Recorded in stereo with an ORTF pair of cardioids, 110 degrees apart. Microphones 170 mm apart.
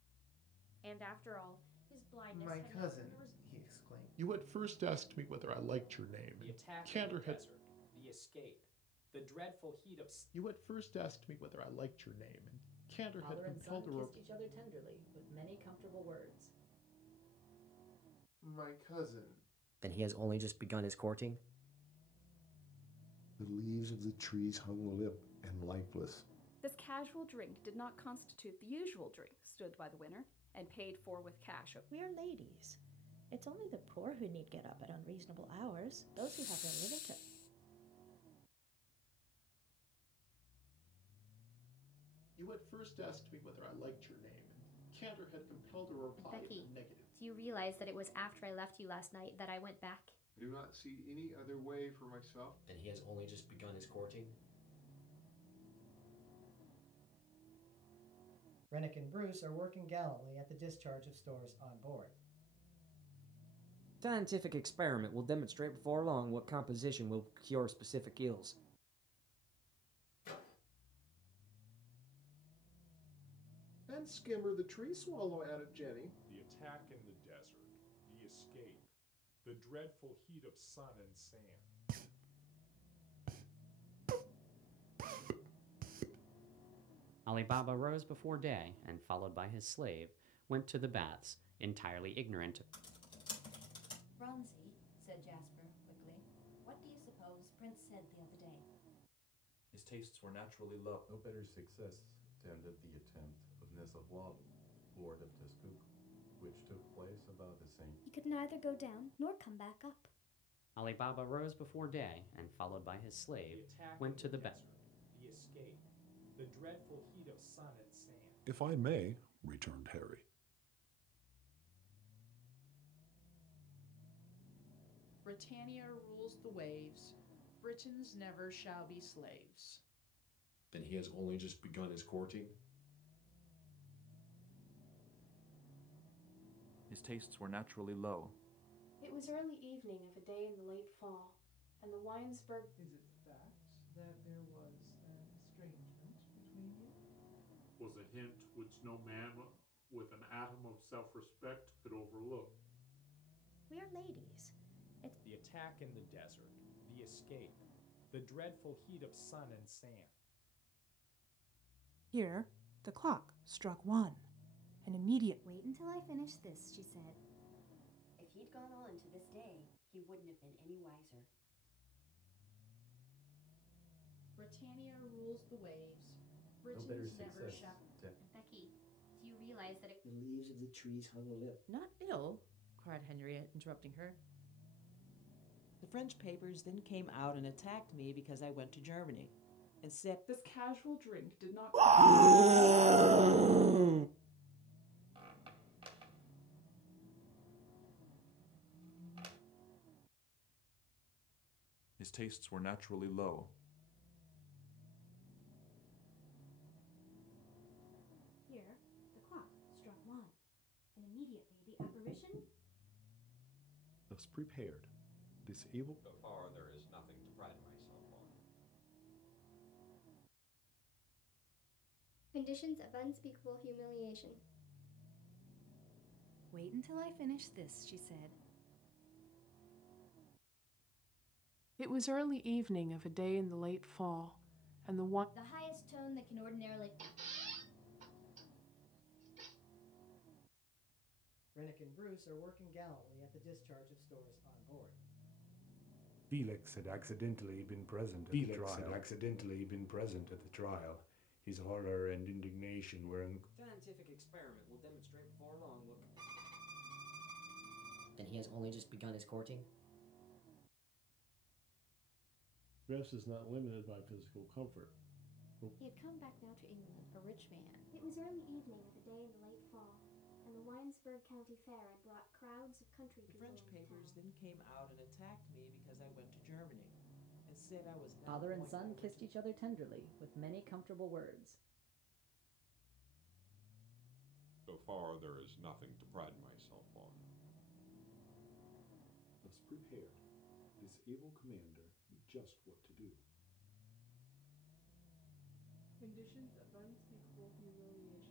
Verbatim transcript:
My cousin, he exclaimed. You had first asked me whether I liked your name. The attack in the desert, the escape, the dreadful heat of... You had first asked me whether I liked your name, and Cantor had compelled her... Father and son kissed each other tenderly, with many comfortable words. My cousin. Then he has only just begun his courting? The leaves of the trees hung limp and lifeless. This casual drink did not constitute the usual drink stood by the winner and paid for with cash. We are ladies. It's only the poor who need get up at unreasonable hours, those who have no living to... You had first asked me whether I liked your name, and Cantor had compelled a reply in the negative. Do you realize that it was after I left you last night that I went back? I do not see any other way for myself. Then he has only just begun his courting? Rennick and Bruce are working gallantly at the discharge of stores on board. Scientific experiment will demonstrate before long what composition will cure specific ills. And Skimmer the tree swallow, added Jenny. The attack in the desert, the escape, the dreadful heat of sun and sand. Ali Baba rose before day, and followed by his slave, went to the baths, entirely ignorant. Bronzy, said Jasper quickly, what do you suppose Prince said the other day? His tastes were naturally low. No better success attended the attempt of Nesafwali, Lord of Tezcuco, which took place about the same. He could neither go down nor come back up. Ali Baba rose before day, and followed by his slave, went to the bath. The escape. The dreadful heat of sun and sand. If I may, returned Harry. Britannia rules the waves. Britons never shall be slaves. Then he has only just begun his courting? His tastes were naturally low. It was early evening of a day in the late fall, and the Winesburg... Is it fact that there was an estrangement between you? Was a hint which no man with an atom of self-respect could overlook. We are ladies. It's... The attack in the desert, the escape, the dreadful heat of sun and sand. Here, the clock struck one, and immediate... Wait until I finish this, she said. If he'd gone on to this day, he wouldn't have been any wiser. Britannia rules the waves. Britons no never shall... Becky, do you realize that it... The leaves of the trees hung limp. Not ill, cried Henriette, interrupting her. The French papers then came out and attacked me because I went to Germany. And said... This casual drink did not... His tastes were naturally low. Here, the clock struck one, and immediately the apparition... Thus prepared, this evil... So far, there is nothing to pride myself on. Conditions of unspeakable humiliation. Wait until I finish this, she said. It was early evening of a day in the late fall, and the one... The highest tone that can ordinarily... Rennick and Bruce are working gallantly at the discharge of stores on board. Felix had accidentally been present at Felix the trial. had accidentally been present at the trial. His horror and indignation were... In Scientific experiment will demonstrate before long what... Then he has only just begun his courting? Dress is not limited by physical comfort. Oh. He had come back now to England, a rich man. It was early evening of a day in the late fall, and the Winesburg County Fair had brought crowds of country people. The French papers then came out and attacked me because I went to Germany, and said I was... Father and son kissed each other tenderly, with many comfortable words. So far, there is nothing to pride myself on. Thus prepared, this able commander knew just what to do. Conditions of unspeakable humiliation.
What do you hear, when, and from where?
0.8 s a woman speaking: straight ahead, 0.8 m; by 3.3 s 35° left, 3 m
2.3 s a man speaking: 65° left, 1.6 m
4.2 s a man speaking: 45° right, 0.8 m
6.4 s a man speaking: straight ahead, 3.5 m
10.3 s a man speaking: 40° left, 0.6 m
13.2 s a man speaking: 35° right, 2 m
18.4 s a man speaking: 25° left, 3 m
19.8 s a man speaking: 15° right, 0.7 m
23.4 s a man speaking: 20° left, 1.3 m
26.6 s a woman speaking: 10° left, 1.0 m
31.9 s a woman speaking: 40° right, 0.8 m
36.2 s a hiss: 60° left, 0.6 m
42.4 s a man speaking: 40° left, 4 m
46.2 s a woman speaking: 15° left, 1.3 m
50.4 s a man speaking: 10° left, 3.5 m
52.7 s a man speaking: 50° left, 4 m
58.7 s a man speaking: 40° right, 2 m
64.0 s a man speaking: 25° right, 0.5 m
70.2 s a microwave: 60° left, 2.5 m
73.9 s a man speaking: 5° left, 3.5 m
76.3 s a man speaking: straight ahead, 1.6 m
81.9 s a pop: 55° right, 0.7 m
87.3 s a man speaking: 50° right, 0.7 m
92.7 s typing on a keyboard: 30° left, 4 m
94.2 s a woman speaking: 60° left, 3 m
99.7 s a man speaking: 50° left, 3.5 m
101.1 s a man speaking: 20° right, 2.5 m
108.1 s a woman speaking: 40° left, 1.0 m
110.8 s a man speaking: 50° left, 1.0 m
113.5 s a man speaking: 50° right, 1.7 m
118.5 s a man speaking: 65° right, 0.6 m
125.2 s a woman speaking: 65° left, 1.4 m
130.7 s a man speaking: 55° left, 2.0 m
136.9 s a man speaking: 10° right, 0.6 m
139.0 s a woman speaking: 45° left, 4.5 m
142.8 s a woman speaking: 65° left, 2.5 m
147.8 s a man speaking: 5° left, 4 m
153.7 s a woman speaking: straight ahead, 1.1 m
155.2 s a man speaking: 50° left, 0.7 m
162.1 s a woman speaking: 25° right, 0.5 m
165.4 s a woman speaking: 20° right, 0.9 m
168.2 s a woman speaking: straight ahead, 4.5 m
174.4 s a woman speaking: 35° left, 3 m
176.7 s a man speaking: 20° right, 2.5 m
178.2 s a woman speaking: 5° right, 4 m
180.0 s a man speaking: 40° left, 3.5 m
181.7 s a woman speaking: 65° right, 0.8 m
185.8 s a woman speaking: 45° left, 0.9 m
190.3 s a woman speaking: 60° left, 1.2 m
191.7 s a scream: 40° right, 0.7 m
195.2 s a squeak: 30° right, 2.5 m
202.0 s a man speaking: 55° left, 0.8 m
208.5 s a woman speaking: 35° left, 1.4 m
211.8 s knocking: 50° right, 2 m
214.1 s a man speaking: 5° right, 0.7 m
216.0 s a man speaking: 30° left, 4.5 m
222.3 s a woman speaking: 55° left, 1.7 m
226.5 s a woman speaking: 60° right, 0.7 m
231.8 s a woman speaking: 5° right, 0.6 m
235.3 s a woman speaking: 45° left, 2.5 m
237.0 s a squeak: 45° right, 2.0 m
241.6 s a man speaking: 50° left, 1.8 m
246.3 s a man speaking: 15° right, 0.8 m
248.3 s a man speaking: 55° left, 1.4 m
253.6 s a man speaking: 45° left, 3 m
256.2 s a violin: 25° right, 1.7 m
258.2 s a man speaking: 35° right, 1.3 m
262.9 s a man speaking: 35° right, 0.9 m
265.8 s a woman speaking: 45° left, 1.3 m
267.9 s a woman speaking: 15° left, 4 m
273.3 s a woman speaking: 60° left, 1.9 m
278.3 s a man speaking: 65° right, 0.7 m
284.7 s a man speaking: 35° right, 1.1 m
289.4 s a man speaking: 35° left, 3.5 m
296.0 s a woman speaking: 10° left, 3.5 m